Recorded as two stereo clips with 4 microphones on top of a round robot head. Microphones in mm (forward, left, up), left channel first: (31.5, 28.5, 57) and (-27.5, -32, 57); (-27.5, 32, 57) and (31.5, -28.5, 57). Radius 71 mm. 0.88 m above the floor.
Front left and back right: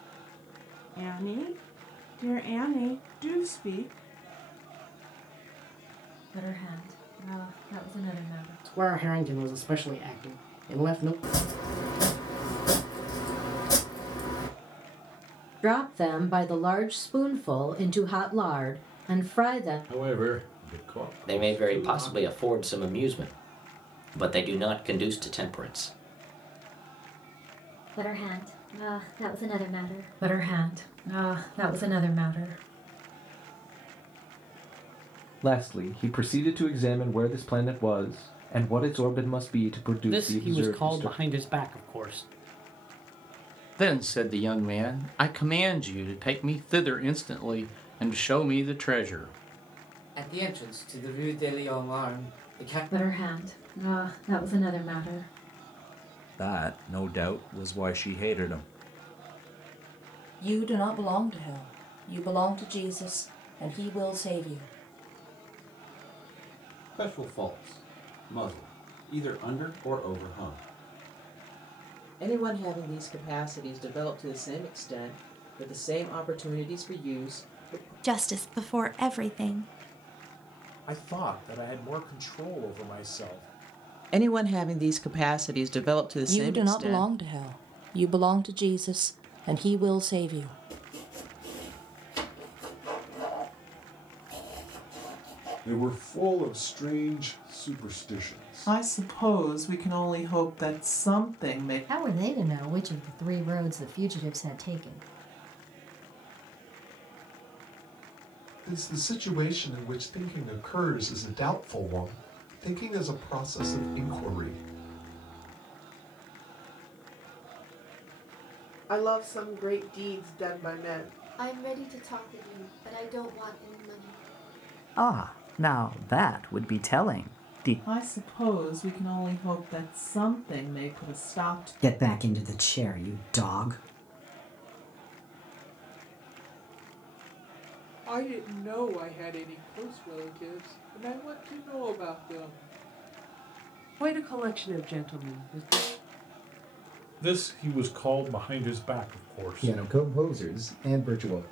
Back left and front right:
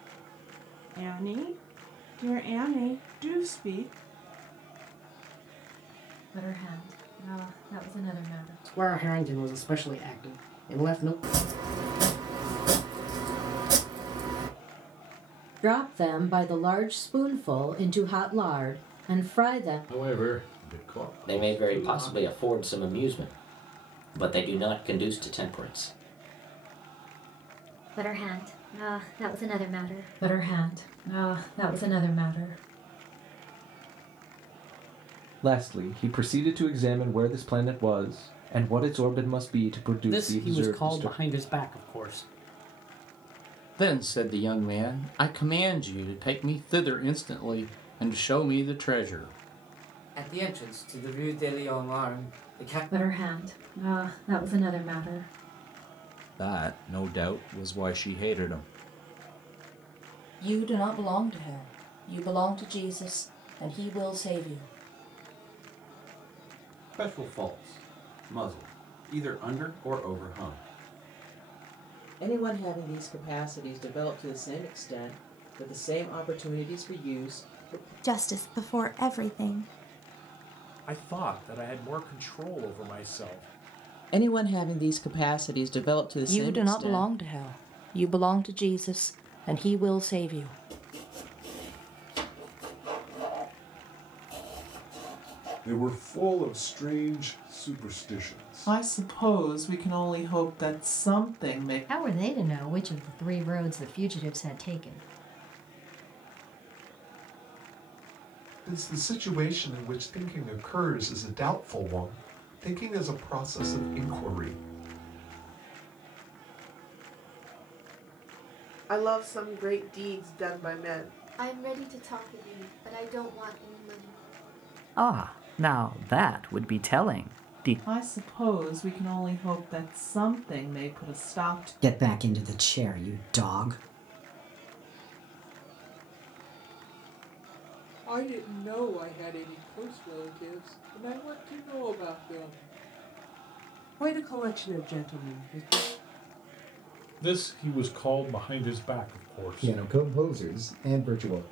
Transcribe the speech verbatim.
Annie, dear Annie, do speak. But her hand. Oh, that was another matter. Squire Harrington was especially active and left no... Drop them by the large spoonful into hot lard and fry them. However, they may very possibly afford some amusement, but they do not conduce to temperance. But her hand. Ah, oh, that was another matter. But her hand. Ah, oh, that was another matter. Lastly, he proceeded to examine where this planet was, and what its orbit must be to produce this the This he was called behind his back, of course. Then said the young man, I command you to take me thither instantly, and to show me the treasure. At the entrance to the Rue de Lyon, the captain... But her hand. Ah, oh, that was another matter. That, no doubt, was why she hated him. You do not belong to her. You belong to Jesus, and he will save you. Special faults. Muzzle, either under or over hung. Anyone having these capacities developed to the same extent, with the same opportunities for use... Justice before everything. I thought that I had more control over myself. Anyone having these capacities developed to the same extent... You do not belong to hell. You belong to Jesus, and he will save you. They were full of strange superstitions. I suppose we can only hope that something may... How were they to know which of the three roads the fugitives had taken? Since the situation in which thinking occurs is a doubtful one, thinking is a process of inquiry. I love some great deeds done by men. I'm ready to talk with you, but I don't want any money. Ah, now that would be telling. De- I suppose we can only hope that something may put a stop to... Get back into the chair, you dog. I didn't know I had any close relatives, and I want to know about them. Quite a collection of gentlemen. This he was called behind his back, of course. Piano composers and virtual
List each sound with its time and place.
1.0 s a woman speaking: 5° right, 0.8 m
6.3 s a woman speaking: 85° left, 1.6 m
8.7 s a man speaking: 160° left, 1.0 m
11.2 s chopping: 5° right, 1.1 m
15.6 s a woman speaking: 50° right, 0.8 m
19.9 s a man speaking: 160° left, 1.0 m
21.3 s a man speaking: 135° left, 1.6 m
28.0 s a woman speaking: 45° left, 2.5 m
30.2 s a woman speaking: 160° left, 1.5 m
35.4 s a man speaking: 25° right, 0.7 m
40.1 s a man speaking: 160° left, 0.9 m
43.8 s a man speaking: 125° left, 0.9 m
50.2 s a man speaking: 80° left, 2 m
52.9 s a woman speaking: straight ahead, 1.9 m
56.4 s a man speaking: 100° left, 0.6 m
60.4 s a woman speaking: 105° left, 2 m
67.0 s a man speaking: 20° left, 2 m
72.2 s a woman speaking: 110° left, 1.8 m
78.0 s a woman speaking: 140° left, 0.6 m
80.9 s a man speaking: 70° left, 1.1 m
84.1 s a woman speaking: 140° left, 0.6 m
86.3 s a woman speaking: 150° right, 0.5 m
90.7 s chopping: 95° left, 3 m
95.7 s a man speaking: 80° left, 1.5 m
98.7 s a woman speaking: 95° left, 1.2 m
101.9 s a woman speaking: 150° right, 1.0 m
108.7 s a man speaking: 25° left, 3 m
113.6 s a guitar: 135° left, 1.1 m
118.9 s a woman speaking: 40° left, 2.5 m
121.4 s a woman speaking: 10° left, 2 m
125.0 s a man speaking: 10° left, 0.5 m
127.9 s a woman speaking: 30° left, 1.0 m
131.8 s a man speaking: 15° right, 0.7 m
138.1 s a woman speaking: 120° left, 2 m
144.0 s a woman speaking: 155° left, 1.0 m
145.7 s a snare drum: 100° left, 1.4 m
147.2 s a man speaking: 165° left, 1.1 m
149.6 s a man speaking: 60° right, 0.9 m